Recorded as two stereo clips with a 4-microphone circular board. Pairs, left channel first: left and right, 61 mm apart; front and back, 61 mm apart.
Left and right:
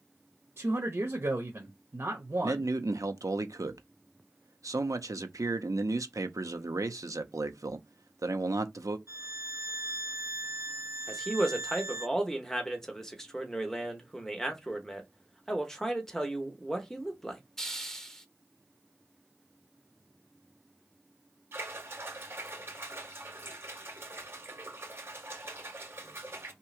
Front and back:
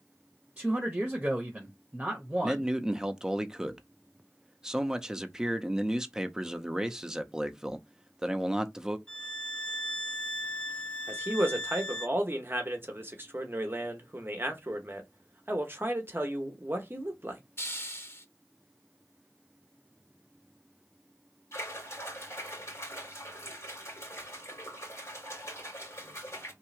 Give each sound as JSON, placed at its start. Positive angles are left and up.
{"t": 0.6, "sound": "a man speaking", "azimuth_deg": -115, "distance_m": 1.1}
{"t": 2.4, "sound": "a man speaking", "azimuth_deg": -100, "distance_m": 0.7}
{"t": 9.1, "sound": "a violin", "azimuth_deg": -75, "distance_m": 0.6}
{"t": 11.1, "sound": "a man speaking", "azimuth_deg": 165, "distance_m": 1.0}
{"t": 17.6, "sound": "a hiss", "azimuth_deg": 10, "distance_m": 0.6}
{"t": 21.5, "sound": "a splash", "azimuth_deg": -40, "distance_m": 1.9}